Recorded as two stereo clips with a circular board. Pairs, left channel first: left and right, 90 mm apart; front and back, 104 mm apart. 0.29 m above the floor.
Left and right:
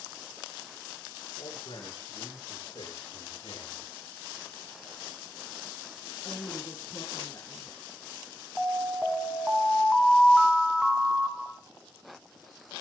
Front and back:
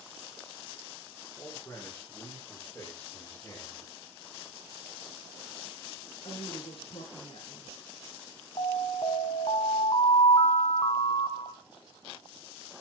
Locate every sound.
1.4 s a man speaking: 65° left, 9.5 m
6.2 s a woman speaking: 35° left, 5 m
8.6 s an alarm: straight ahead, 2.5 m